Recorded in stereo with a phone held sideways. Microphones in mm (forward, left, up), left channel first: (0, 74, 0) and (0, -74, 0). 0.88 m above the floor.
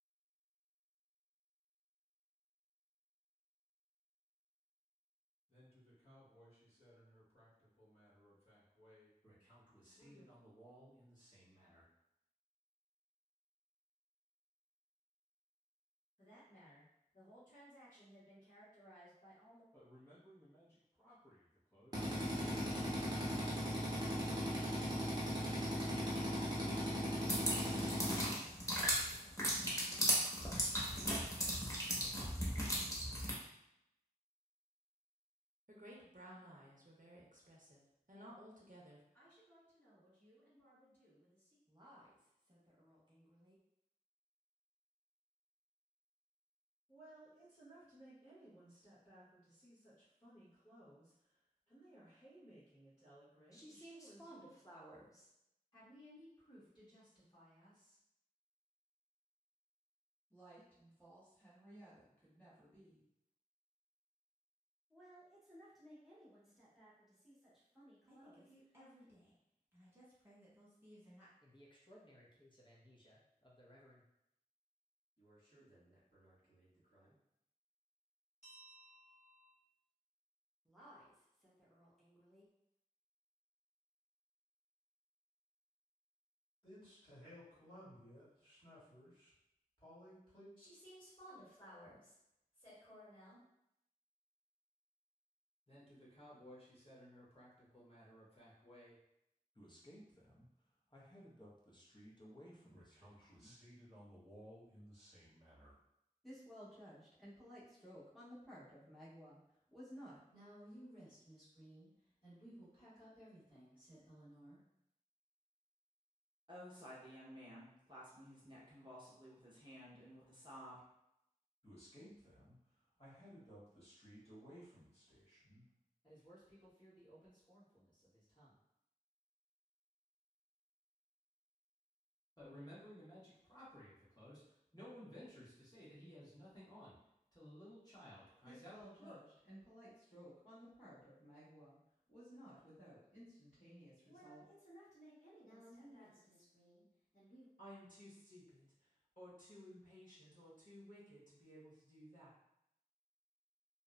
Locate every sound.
5.5 s a man speaking: 45° left (ahead or behind), 1.3 m
9.2 s a man speaking: 60° left (ahead or behind), 1.5 m
16.2 s a woman speaking: 65° left (ahead or behind), 1.0 m
19.7 s a man speaking: 15° left (ahead or behind), 0.7 m
21.9 s a drill: 30° right (ahead or behind), 0.6 m
27.3 s dripping: 20° left (ahead or behind), 0.6 m
35.7 s a woman speaking: 65° right (ahead or behind), 0.6 m
39.1 s a woman speaking: 15° left (ahead or behind), 1.8 m
41.7 s a woman speaking: 30° right (ahead or behind), 0.7 m
46.9 s a woman speaking: 20° left (ahead or behind), 1.2 m
53.5 s a woman speaking: 25° left (ahead or behind), 0.6 m
55.7 s a woman speaking: 30° left (ahead or behind), 1.3 m
60.3 s a woman speaking: 10° left (ahead or behind), 1.1 m
64.9 s a woman speaking: centre (ahead or behind), 0.8 m
68.1 s a woman speaking: 15° right (ahead or behind), 1.0 m
71.4 s a man speaking: 35° left (ahead or behind), 0.6 m
75.2 s a man speaking: 65° left (ahead or behind), 1.5 m
78.4 s a bell: 50° left (ahead or behind), 1.3 m
80.7 s a woman speaking: centre (ahead or behind), 0.8 m
86.6 s a man speaking: 35° left (ahead or behind), 1.7 m
90.6 s a woman speaking: 35° left (ahead or behind), 1.6 m
95.7 s a man speaking: 40° left (ahead or behind), 0.9 m
99.5 s a man speaking: 30° left (ahead or behind), 0.6 m
102.7 s a man speaking: 45° left (ahead or behind), 1.7 m
106.2 s a woman speaking: centre (ahead or behind), 0.7 m
110.3 s a woman speaking: 70° left (ahead or behind), 1.7 m
116.5 s a woman speaking: 30° right (ahead or behind), 0.9 m
121.6 s a man speaking: 45° left (ahead or behind), 1.3 m
126.0 s a man speaking: 30° left (ahead or behind), 1.2 m
132.4 s a man speaking: 25° left (ahead or behind), 1.0 m
138.4 s a woman speaking: 55° left (ahead or behind), 1.3 m
144.1 s a woman speaking: 50° left (ahead or behind), 1.3 m
145.4 s a woman speaking: 70° left (ahead or behind), 1.3 m
147.6 s a woman speaking: 60° left (ahead or behind), 1.0 m